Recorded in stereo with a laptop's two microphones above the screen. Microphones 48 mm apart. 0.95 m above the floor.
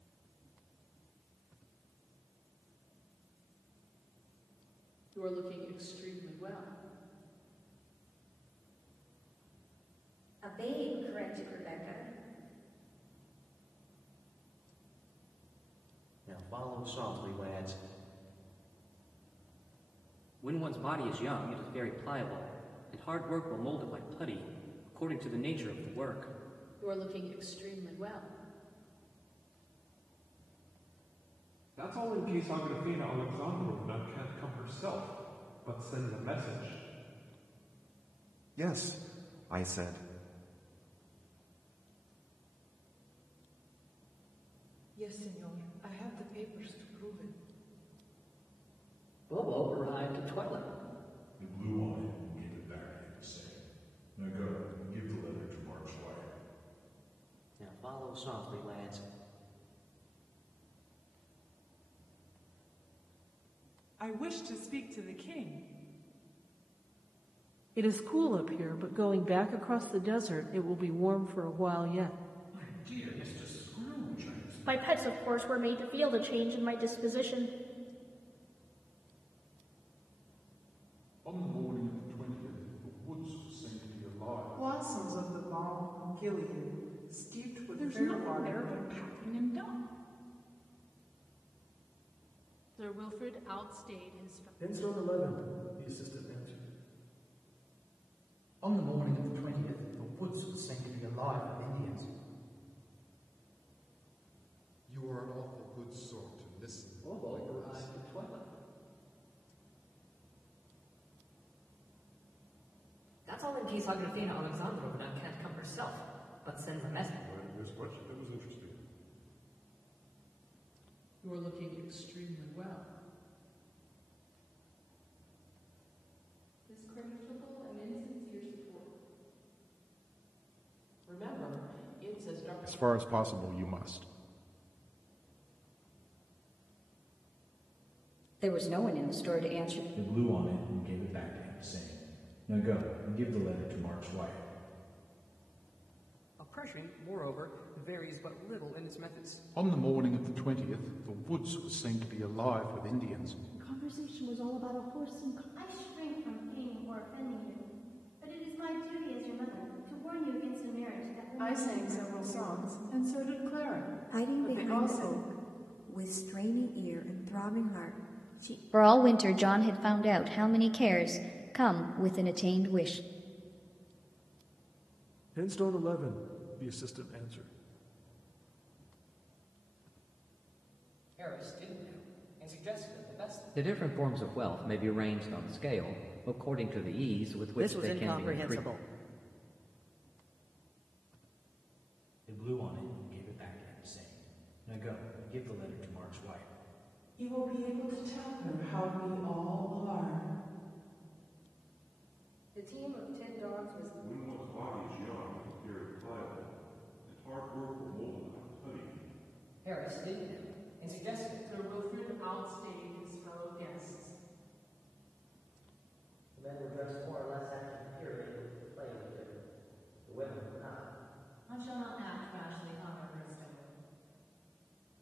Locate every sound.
5.2 s a woman speaking: 5° right (ahead or behind), 3 m
10.4 s a woman speaking: 40° right (ahead or behind), 3.5 m
16.3 s a man speaking: 50° right (ahead or behind), 3 m
20.4 s a man speaking: 5° left (ahead or behind), 1.5 m
26.8 s a woman speaking: 20° right (ahead or behind), 2.5 m
31.8 s a man speaking: 80° right, 1.8 m
38.6 s a man speaking: 55° right (ahead or behind), 0.7 m
45.0 s a woman speaking: 40° right (ahead or behind), 3 m
49.3 s a man speaking: 35° left (ahead or behind), 2 m
51.4 s a man speaking: 85° right, 8 m
57.6 s a man speaking: 20° right (ahead or behind), 3 m
64.0 s a woman speaking: 15° right (ahead or behind), 1.4 m
67.8 s a woman speaking: 30° right (ahead or behind), 0.7 m
72.5 s a man speaking: 65° right (ahead or behind), 7.5 m
74.7 s a woman speaking: 45° right (ahead or behind), 0.9 m
81.2 s a man speaking: 30° right (ahead or behind), 3.5 m
84.6 s a woman speaking: 65° right (ahead or behind), 3 m
87.8 s a woman speaking: 15° right (ahead or behind), 1.6 m
92.8 s a woman speaking: 15° right (ahead or behind), 1.2 m
94.6 s a man speaking: 50° left (ahead or behind), 3.5 m
98.6 s a man speaking: 75° right (ahead or behind), 3 m
104.9 s a man speaking: 10° right (ahead or behind), 3.5 m
107.0 s a man speaking: 20° left (ahead or behind), 2.5 m
113.3 s a man speaking: 80° right, 2.5 m
117.2 s a man speaking: 70° right (ahead or behind), 2.5 m
121.2 s a woman speaking: 15° right (ahead or behind), 4.5 m
126.7 s a woman speaking: 10° left (ahead or behind), 3.5 m
131.1 s a woman speaking: 10° left (ahead or behind), 3 m
132.6 s a man speaking: 30° right (ahead or behind), 0.5 m
138.4 s a woman speaking: 10° left (ahead or behind), 1.1 m
140.0 s a man speaking: 45° right (ahead or behind), 1.3 m
146.4 s a man speaking: 60° left (ahead or behind), 0.9 m
149.6 s a man speaking: 25° left (ahead or behind), 0.9 m
153.5 s a woman speaking: 35° right (ahead or behind), 1.5 m
155.6 s a woman speaking: 45° right (ahead or behind), 5.5 m
161.4 s a woman speaking: 30° left (ahead or behind), 1.9 m
164.1 s a woman speaking: 70° left (ahead or behind), 1.1 m
168.7 s a woman speaking: 5° left (ahead or behind), 0.7 m
175.4 s a man speaking: 5° right (ahead or behind), 0.7 m
181.2 s a man speaking: 30° right (ahead or behind), 4 m
183.6 s a man speaking: 15° right (ahead or behind), 0.9 m
187.6 s a man speaking: 45° right (ahead or behind), 0.6 m
192.3 s a man speaking: 30° right (ahead or behind), 2.5 m
197.2 s a woman speaking: 45° right (ahead or behind), 4.5 m
202.6 s a woman speaking: 70° right (ahead or behind), 4.5 m
204.0 s a man speaking: 30° right (ahead or behind), 7 m
209.7 s a man speaking: 75° right (ahead or behind), 4.5 m
211.5 s a woman speaking: 85° right, 8 m
216.4 s a man speaking: 50° right (ahead or behind), 4 m
221.5 s a woman speaking: 40° right (ahead or behind), 7 m